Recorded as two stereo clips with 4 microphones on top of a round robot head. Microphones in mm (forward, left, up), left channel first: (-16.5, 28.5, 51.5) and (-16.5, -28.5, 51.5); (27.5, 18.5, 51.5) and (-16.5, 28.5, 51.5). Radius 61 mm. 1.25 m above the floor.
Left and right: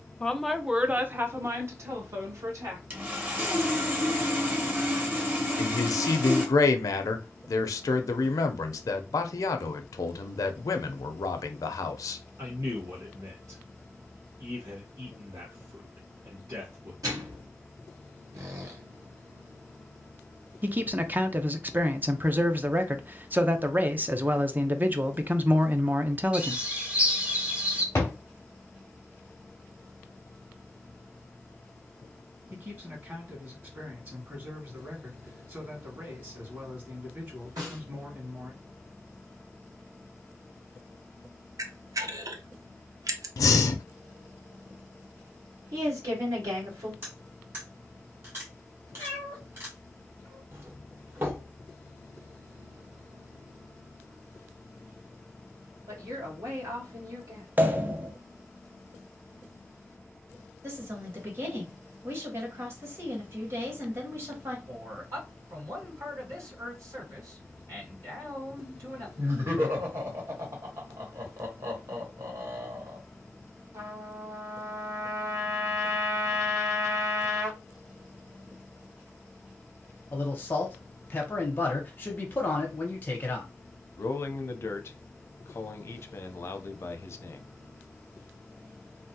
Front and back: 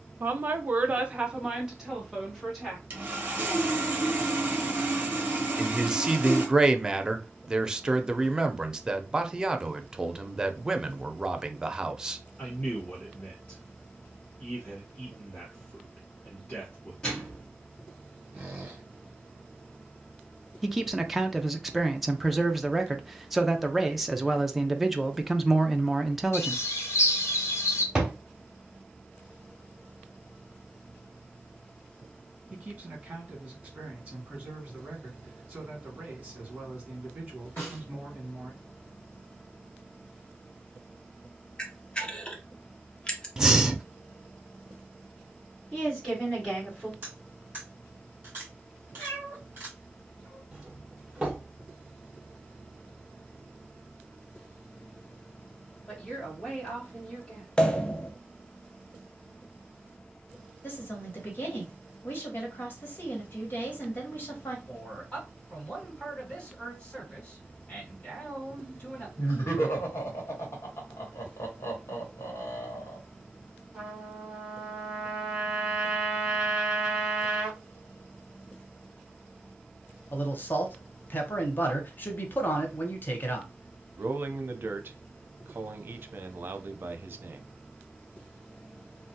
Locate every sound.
0.2 s a woman speaking: 160° left, 0.6 m; by 2.8 s 105° right, 1.6 m
2.9 s sawing: 145° right, 0.9 m
5.6 s a man speaking: 95° left, 0.6 m
12.4 s a man speaking: 75° right, 1.5 m
17.0 s a microwave: 85° right, 1.3 m
18.3 s a squeak: 125° right, 1.0 m
20.6 s a man speaking: 110° right, 0.6 m
26.3 s a bird: 20° right, 0.6 m
27.9 s a thud: 95° left, 0.9 m
32.5 s a man speaking: 135° right, 1.9 m
37.6 s a snare drum: 80° right, 1.6 m
41.6 s a camera shutter: 80° right, 0.5 m
43.4 s breathing: 90° left, 0.5 m
45.7 s a woman speaking: 105° right, 2 m
47.0 s cutlery clinking: 130° right, 2 m
49.0 s a cat meowing: 70° right, 1.6 m
50.5 s a doorbell: 120° right, 1.5 m
55.9 s a woman speaking: 85° right, 1.4 m
57.6 s a pop: 70° right, 0.6 m
60.6 s a woman speaking: 50° right, 1.3 m
64.7 s a man speaking: 85° right, 1.8 m
69.2 s laughter: 40° right, 1.2 m
73.7 s a trumpet: 120° right, 1.0 m
80.1 s a man speaking: 30° left, 0.8 m
84.0 s a man speaking: 130° left, 0.6 m